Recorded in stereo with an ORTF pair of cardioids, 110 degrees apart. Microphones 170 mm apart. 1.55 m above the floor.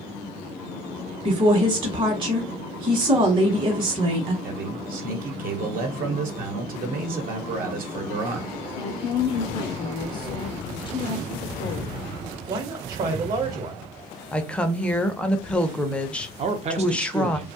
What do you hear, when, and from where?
1.2 s a woman speaking: 30° right, 1.1 m
4.4 s a man speaking: 60° right, 1.1 m
8.8 s a woman speaking: 45° left, 0.6 m
12.5 s a man speaking: 50° right, 1.1 m
14.3 s a woman speaking: 5° left, 0.6 m
16.4 s a man speaking: 40° right, 0.7 m